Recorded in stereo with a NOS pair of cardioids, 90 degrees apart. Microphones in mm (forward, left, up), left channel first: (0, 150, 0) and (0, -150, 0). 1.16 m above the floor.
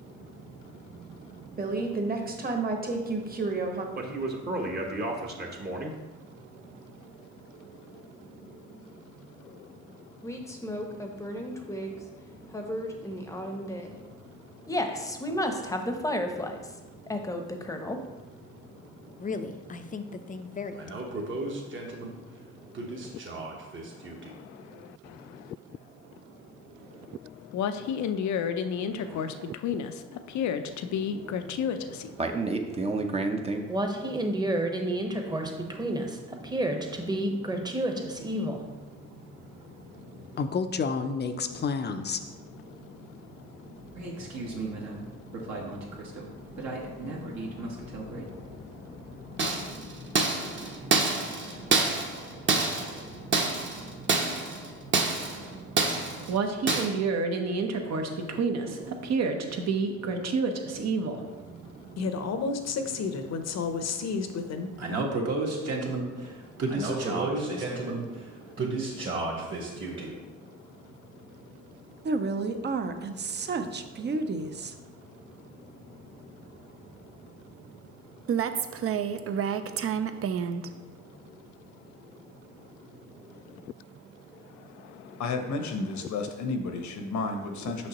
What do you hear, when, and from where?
1.6 s a woman speaking: 30° right, 1.2 m
4.0 s a man speaking: 35° right, 1.1 m
10.2 s a woman speaking: 10° left, 0.7 m
14.7 s a woman speaking: 10° left, 0.8 m
19.2 s a woman speaking: 25° left, 0.5 m
20.7 s a man speaking: 40° right, 1.2 m
27.5 s a woman speaking: 70° left, 0.6 m
32.2 s a man speaking: 20° right, 0.6 m
33.7 s a woman speaking: 15° right, 1.0 m
40.4 s a woman speaking: 35° left, 0.5 m
44.0 s a man speaking: 60° right, 1.4 m
49.4 s a rattle: 40° right, 1.1 m
56.3 s a woman speaking: 60° right, 1.0 m
62.0 s a woman speaking: 60° left, 0.8 m
64.8 s a man speaking: 55° right, 1.7 m
66.7 s a man speaking: 40° right, 1.7 m
72.0 s a woman speaking: 35° right, 0.7 m
78.3 s a woman speaking: 50° right, 0.6 m
85.2 s a man speaking: 70° left, 0.9 m